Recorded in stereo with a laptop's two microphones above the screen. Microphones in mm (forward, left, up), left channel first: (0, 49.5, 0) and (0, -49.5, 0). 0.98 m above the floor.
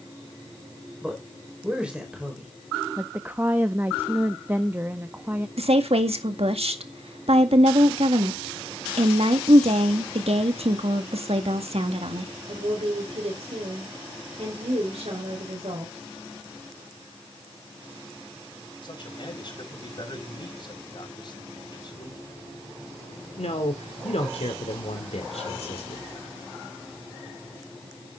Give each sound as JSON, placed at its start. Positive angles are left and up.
{"t": 1.0, "sound": "a man speaking", "side_deg": -10, "distance_m": 4.5}
{"t": 3.0, "sound": "a woman speaking", "side_deg": -20, "distance_m": 0.9}
{"t": 5.6, "sound": "a woman speaking", "side_deg": -70, "distance_m": 1.8}
{"t": 12.5, "sound": "a woman speaking", "side_deg": -70, "distance_m": 4.5}
{"t": 18.8, "sound": "a man speaking", "side_deg": 45, "distance_m": 6.0}
{"t": 23.4, "sound": "a man speaking", "side_deg": 80, "distance_m": 3.0}